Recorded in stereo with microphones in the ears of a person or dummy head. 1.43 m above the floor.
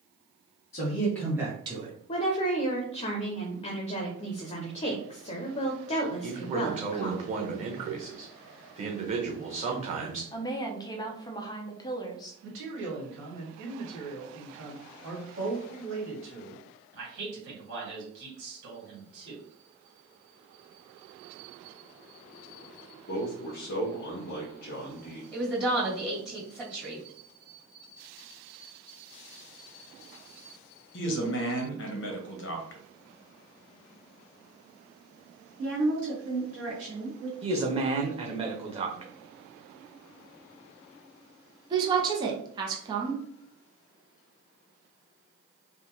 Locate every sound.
0.7 s a man speaking: 45° left (ahead or behind), 1.1 m; by 2.0 s 45° right (ahead or behind), 1.4 m
2.1 s a woman speaking: 35° left (ahead or behind), 0.5 m
6.2 s a man speaking: 35° right (ahead or behind), 0.9 m
10.3 s a woman speaking: 25° left (ahead or behind), 0.8 m
12.4 s a man speaking: 75° right (ahead or behind), 2.0 m
16.9 s a man speaking: 75° right (ahead or behind), 2 m
23.1 s a man speaking: 55° left (ahead or behind), 1.0 m
25.3 s a woman speaking: 5° left (ahead or behind), 2.0 m
30.9 s a man speaking: 65° left (ahead or behind), 1.0 m
35.6 s a woman speaking: 85° right, 1.9 m
37.4 s a man speaking: 25° right (ahead or behind), 0.8 m
41.7 s a woman speaking: 25° right (ahead or behind), 1.0 m